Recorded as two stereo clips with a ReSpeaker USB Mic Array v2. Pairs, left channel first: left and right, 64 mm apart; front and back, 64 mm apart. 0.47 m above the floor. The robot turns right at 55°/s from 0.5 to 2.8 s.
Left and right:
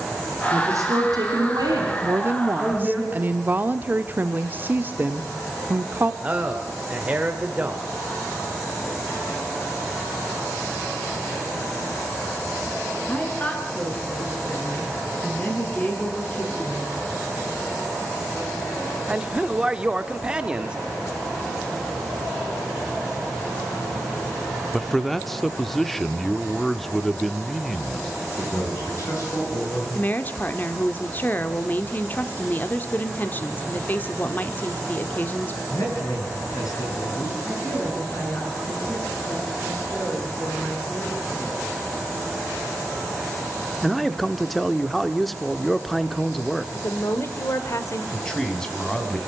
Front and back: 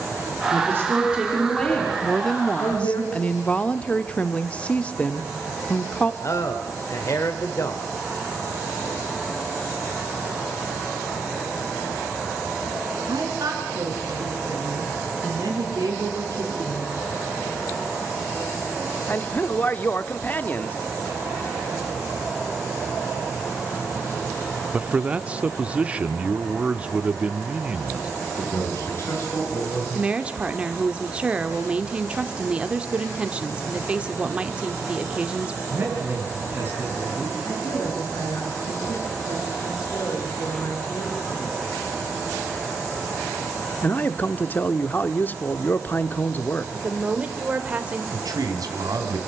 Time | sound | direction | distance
0.5 | a woman speaking | 130° right | 4 m
2.0 | a woman speaking | 100° right | 0.9 m
6.2 | a man speaking | 20° right | 1.4 m
13.1 | a woman speaking | 155° left | 5.5 m
19.1 | a man speaking | 25° right | 0.8 m
24.7 | a man speaking | 170° left | 0.7 m
28.4 | a man speaking | 50° left | 9 m
29.9 | a woman speaking | 120° left | 1.0 m
35.7 | a man speaking | 120° left | 7.5 m
37.5 | a woman speaking | 40° left | 7 m
43.8 | a man speaking | 5° left | 0.8 m
46.7 | a woman speaking | 115° left | 1.5 m
48.1 | a man speaking | 170° left | 3.5 m